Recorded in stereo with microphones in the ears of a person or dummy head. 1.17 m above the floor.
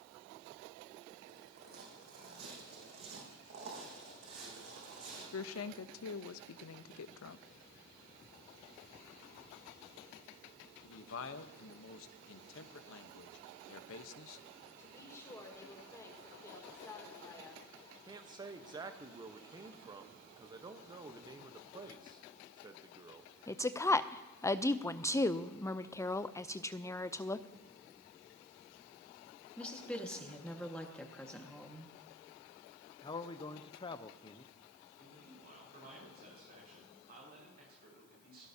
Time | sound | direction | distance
1.3 | footsteps | 40° right (ahead or behind) | 3 m
5.3 | a woman speaking | 80° left | 0.6 m
10.8 | a man speaking | 75° left (ahead or behind) | 1.0 m
14.8 | a woman speaking | 20° left (ahead or behind) | 4 m
18.1 | a man speaking | 20° right (ahead or behind) | 1.0 m
23.5 | a woman speaking | 15° left (ahead or behind) | 0.5 m
29.6 | a woman speaking | 10° left (ahead or behind) | 1.6 m
33.0 | a man speaking | 25° left (ahead or behind) | 0.7 m
35.0 | a man speaking | 45° right (ahead or behind) | 5 m